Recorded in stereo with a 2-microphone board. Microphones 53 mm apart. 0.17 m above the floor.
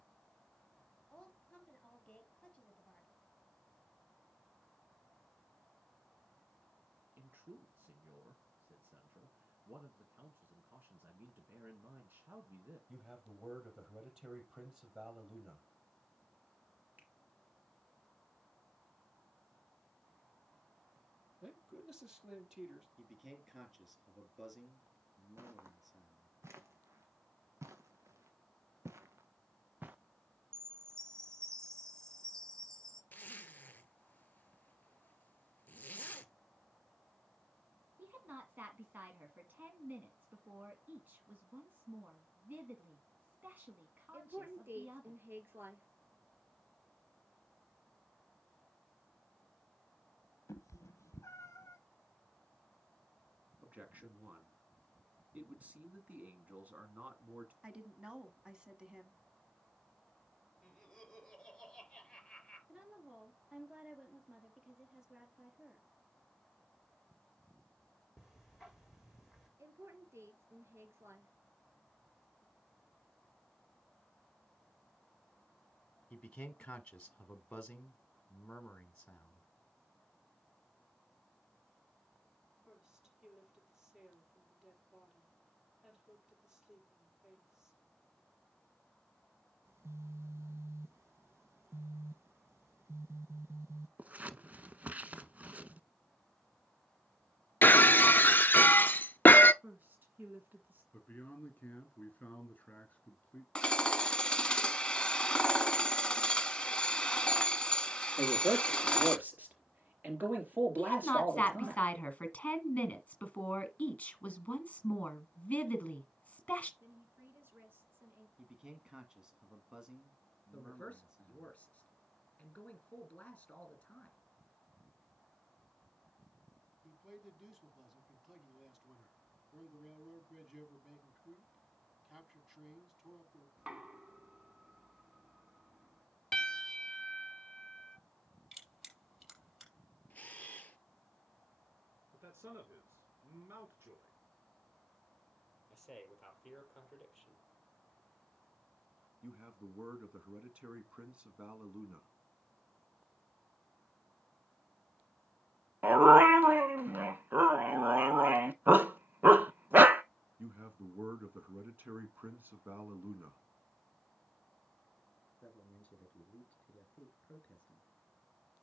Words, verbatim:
Old Pump and All Gate clutches at the bargain. In truth, Signor, said Sancho, one of the counsels and cautions I mean to bear in mind shall be this. You have the word of the hereditary Prince of Valleluna. Thank goodness, exclaimed Teeters. He became conscious of a buzzing, murmuring sound. He had not sat beside her for ten minutes before each was once more vividly, specially conscious Important of the other. In Haig's life. Objection one. It would seem that the angels are not more... T I didn't know, I said to him. But on the whole, I'm glad I went with Mother because it has gratified her. Important dates in Haig's life. He became conscious of a buzzing, murmuring sound. First he lifted the sail from the dead body and looked at the sleeping face. First he lifted the sail. But beyond the camp we found the tracks complete. They were virtually warp system. And going full blast all the time. He had not sat beside her for ten minutes before each was once more vividly special. Then he freed his wrists and ankles. He became conscious of a buzzing, the reverse of the warp system, and going full blast all the time. He played the deuce with us in Kentucky last winter. Burned the railroad bridge over Bacon Creek, captured trains, tore up the... That son of his, Mountjoy. I say, without fear of contradiction. You have the word of the hereditary Prince of Valleluna. You have the word of the hereditary Prince of Valleluna. Several men sur la route et la fille protesting.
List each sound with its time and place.
1.1 s a woman speaking: 20° left (ahead or behind), 3 m
7.2 s a man speaking: 40° right (ahead or behind), 2 m
12.9 s a man speaking: 15° right (ahead or behind), 4 m
17.0 s a finger snap: 35° right (ahead or behind), 3.5 m
21.4 s a man speaking: 10° right (ahead or behind), 4 m
23.0 s a man speaking: 5° right (ahead or behind), 4 m
25.4 s footsteps: 65° right (ahead or behind), 2.5 m; by 30.0 s 35° right (ahead or behind), 0.9 m
30.5 s a chime: 15° left (ahead or behind), 1.5 m
33.1 s a zipper: 35° left (ahead or behind), 1.0 m
38.0 s a woman speaking: 40° right (ahead or behind), 1.9 m
44.1 s a woman speaking: 45° right (ahead or behind), 2.5 m
50.5 s a cat meowing: 85° left, 0.8 m
53.6 s a man speaking: 30° right (ahead or behind), 1.9 m
57.6 s a woman speaking: 20° right (ahead or behind), 1.5 m
60.6 s laughter: 10° left (ahead or behind), 4 m
62.7 s a woman speaking: 10° right (ahead or behind), 3.5 m
68.2 s ticking: 5° right (ahead or behind), 5 m
69.6 s a woman speaking: 65° right (ahead or behind), 2.5 m
76.1 s a man speaking: 20° left (ahead or behind), 1.1 m
82.7 s a woman speaking: 10° right (ahead or behind), 5.5 m
89.7 s a phone buzzing: 65° right (ahead or behind), 0.6 m
94.0 s scissors: 30° right (ahead or behind), 0.8 m
97.6 s breaking glass: 40° left (ahead or behind), 0.5 m
99.6 s a woman speaking: 40° right (ahead or behind), 1.7 m
100.9 s a man speaking: 30° left (ahead or behind), 2.5 m
103.5 s hammering: 20° left (ahead or behind), 0.8 m
108.2 s a man speaking: 40° right (ahead or behind), 4 m
110.8 s a woman speaking: 30° left (ahead or behind), 1.6 m
116.8 s a woman speaking: 50° right (ahead or behind), 2 m
118.4 s a man speaking: 15° right (ahead or behind), 1.2 m
120.5 s a man speaking: 25° left (ahead or behind), 2.5 m
126.8 s a man speaking: 5° right (ahead or behind), 1.4 m
133.6 s knocking: 20° right (ahead or behind), 1.6 m
136.3 s a piano: 15° left (ahead or behind), 0.6 m
138.5 s crushing: centre (ahead or behind), 5 m
140.1 s a camera shutter: 30° left (ahead or behind), 1.1 m
142.1 s a man speaking: 55° right (ahead or behind), 2.5 m
145.7 s a man speaking: 5° left (ahead or behind), 4 m
149.2 s a man speaking: 25° right (ahead or behind), 1.4 m
155.8 s a dog barking: 45° right (ahead or behind), 0.8 m
160.4 s a man speaking: 40° right (ahead or behind), 1.6 m
165.4 s a man speaking: 25° left (ahead or behind), 3 m